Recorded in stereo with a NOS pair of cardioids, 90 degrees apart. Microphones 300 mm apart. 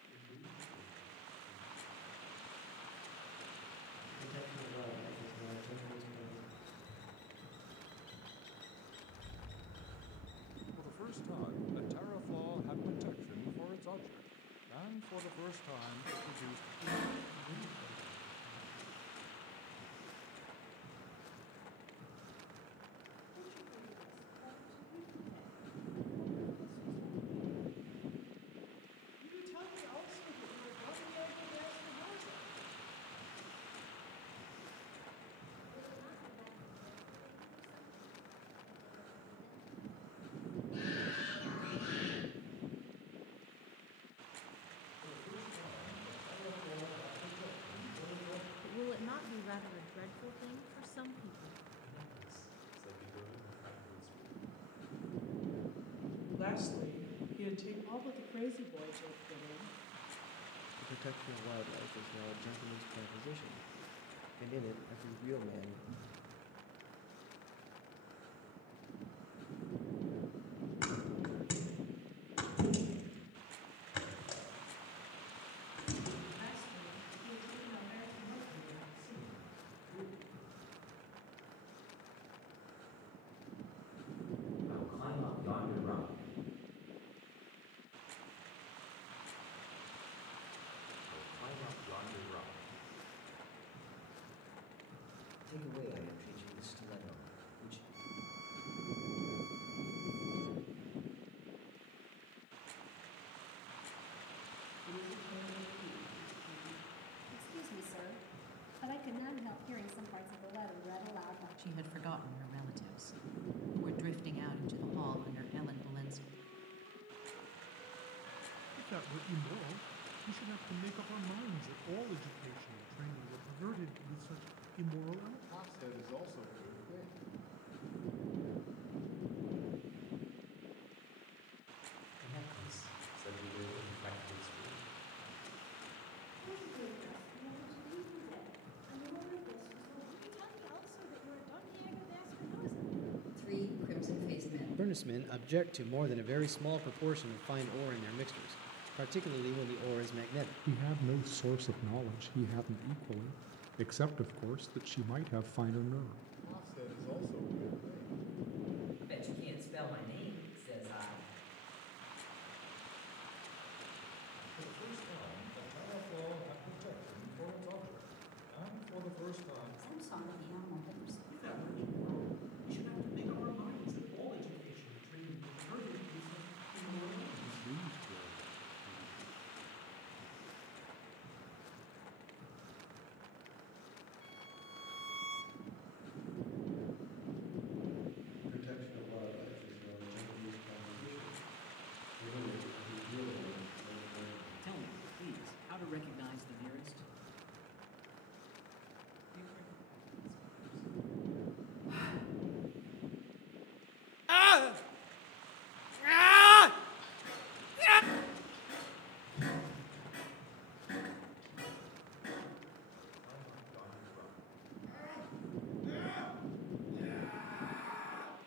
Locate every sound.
0.1 s a man speaking: 60° left, 3 m
4.1 s a man speaking: 50° left, 4 m
6.5 s a bird: 50° left, 4 m
10.8 s a man speaking: 60° left, 0.5 m
15.8 s a squeak: 50° left, 4 m
17.3 s a man speaking: 70° left, 1.6 m
23.4 s a woman speaking: 65° left, 3.5 m
29.2 s a woman speaking: 65° left, 2.5 m
35.6 s a woman speaking: 50° left, 4 m
40.7 s a shout: 65° left, 2.5 m
45.0 s a man speaking: 60° left, 4.5 m
48.6 s a woman speaking: 45° left, 0.8 m
51.8 s a man speaking: 60° left, 3 m
56.4 s a woman speaking: 55° left, 4 m
57.9 s a woman speaking: 25° left, 2 m
60.8 s a man speaking: 65° left, 0.8 m
65.9 s a cupboard door: 65° right, 0.7 m
70.8 s a thud: 45° left, 2.5 m
76.4 s a woman speaking: 60° left, 7.5 m
78.5 s a man speaking: 55° left, 7 m
84.7 s a man speaking: 65° left, 5.5 m
91.1 s a man speaking: 50° left, 2.5 m
95.5 s a man speaking: 65° left, 2 m
97.9 s a violin: 10° right, 0.8 m
104.9 s a woman speaking: 40° left, 2.5 m
107.3 s a woman speaking: 25° left, 2.0 m
111.6 s a woman speaking: 55° right, 1.4 m
116.3 s a flute: 45° left, 2.5 m
118.8 s a man speaking: 50° right, 0.5 m
125.5 s a man speaking: 70° left, 1.9 m
132.2 s a man speaking: 45° left, 3 m
136.4 s a woman speaking: 50° left, 5.5 m
140.1 s a woman speaking: 40° left, 1.7 m
143.4 s a woman speaking: 55° left, 7 m
144.8 s a man speaking: 35° right, 0.5 m
150.7 s a man speaking: 55° right, 0.5 m
156.4 s a man speaking: 25° left, 1.7 m
159.0 s a man speaking: 65° left, 7 m
164.6 s a man speaking: 45° left, 3 m
169.8 s a woman speaking: 65° left, 3.5 m
171.3 s a man speaking: 55° left, 6.5 m
177.4 s a man speaking: 20° right, 0.7 m
184.2 s a violin: 20° right, 1.0 m
188.4 s a man speaking: 70° left, 7.5 m
194.6 s a man speaking: 55° left, 1.8 m
199.3 s a woman speaking: 45° left, 3.5 m
201.9 s a gasp: 65° left, 6 m
204.3 s a scream: 60° left, 0.7 m
207.0 s a squeak: 50° left, 6 m
212.9 s a man speaking: 60° left, 5.5 m
214.9 s a scream: 55° left, 7 m